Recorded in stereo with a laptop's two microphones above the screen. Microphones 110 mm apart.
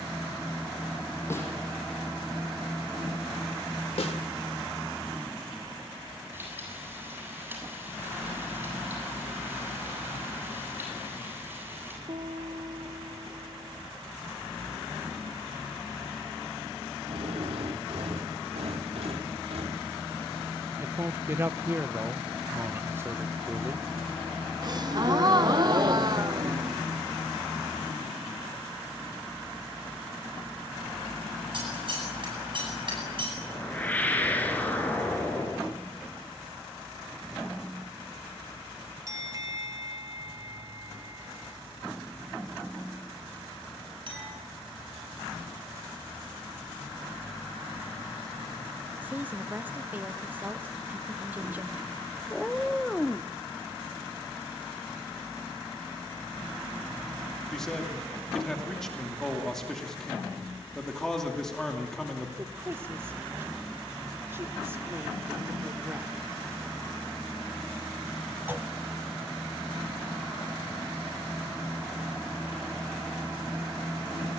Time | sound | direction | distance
1.3 | a snare drum | 25° left (ahead or behind) | 8 m
4.0 | a snare drum | 75° left (ahead or behind) | 2 m
6.3 | frying | 20° right (ahead or behind) | 8 m
12.1 | a piano | 65° right (ahead or behind) | 2 m
17.1 | a drill | 70° right (ahead or behind) | 3.5 m
20.8 | a man speaking | 20° right (ahead or behind) | 0.8 m
24.6 | a gasp | 40° right (ahead or behind) | 0.9 m
31.5 | scissors | 50° right (ahead or behind) | 9 m
33.4 | a whoosh | 15° left (ahead or behind) | 5 m
39.1 | a bell | 35° right (ahead or behind) | 3.5 m
44.1 | a clink | 50° right (ahead or behind) | 6.5 m
49.0 | a woman speaking | 15° right (ahead or behind) | 1.2 m
52.3 | a cat meowing | 5° left (ahead or behind) | 0.7 m
57.5 | a man speaking | 5° left (ahead or behind) | 2.5 m
62.4 | a woman speaking | 20° right (ahead or behind) | 2.5 m
68.5 | a clunk | 20° right (ahead or behind) | 0.7 m